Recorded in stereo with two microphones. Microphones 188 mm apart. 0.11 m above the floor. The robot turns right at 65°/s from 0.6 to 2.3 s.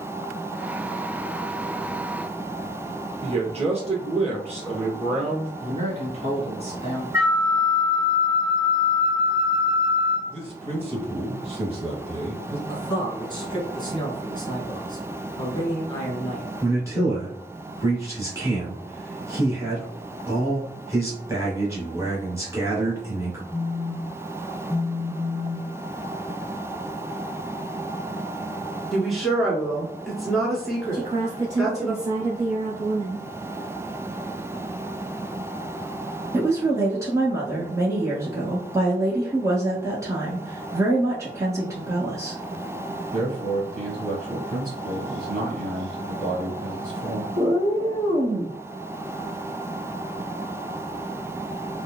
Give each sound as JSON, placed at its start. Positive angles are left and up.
{"t": 3.2, "sound": "a man speaking", "side_deg": -35, "distance_m": 1.9}
{"t": 5.6, "sound": "a man speaking", "side_deg": -35, "distance_m": 1.2}
{"t": 7.1, "sound": "a flute", "side_deg": -15, "distance_m": 1.2}
{"t": 10.3, "sound": "a man speaking", "side_deg": -30, "distance_m": 2.0}
{"t": 12.7, "sound": "a man speaking", "side_deg": 25, "distance_m": 1.4}
{"t": 16.6, "sound": "a man speaking", "side_deg": -15, "distance_m": 1.4}
{"t": 23.5, "sound": "a phone buzzing", "side_deg": 35, "distance_m": 1.7}
{"t": 28.9, "sound": "a woman speaking", "side_deg": 0, "distance_m": 1.6}
{"t": 30.9, "sound": "a woman speaking", "side_deg": -20, "distance_m": 1.4}
{"t": 36.3, "sound": "a woman speaking", "side_deg": -15, "distance_m": 1.1}
{"t": 43.1, "sound": "a man speaking", "side_deg": -45, "distance_m": 1.9}
{"t": 47.4, "sound": "a cat meowing", "side_deg": -45, "distance_m": 1.0}